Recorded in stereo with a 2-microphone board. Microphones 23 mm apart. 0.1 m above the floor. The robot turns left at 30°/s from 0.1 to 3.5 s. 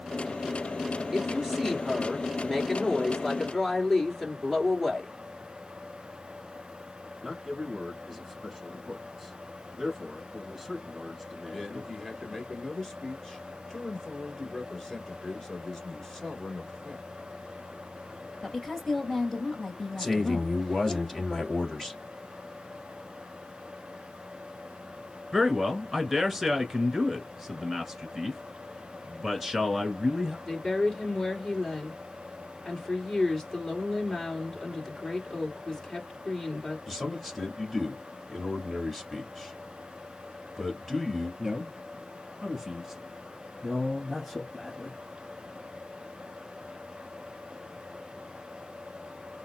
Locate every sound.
1.1 s a woman speaking: 145° right, 1.7 m; by 5.1 s 140° left, 1.7 m
7.2 s a man speaking: centre (ahead or behind), 2.5 m
11.5 s a man speaking: 15° left (ahead or behind), 1.6 m
18.4 s a woman speaking: 15° left (ahead or behind), 1.1 m
20.0 s a man speaking: 15° left (ahead or behind), 2.5 m
25.3 s a man speaking: 5° right (ahead or behind), 1.4 m
30.5 s a woman speaking: 20° left (ahead or behind), 2.0 m
36.9 s a man speaking: 10° left (ahead or behind), 2 m
41.4 s a man speaking: 5° right (ahead or behind), 2 m
43.6 s a man speaking: centre (ahead or behind), 2 m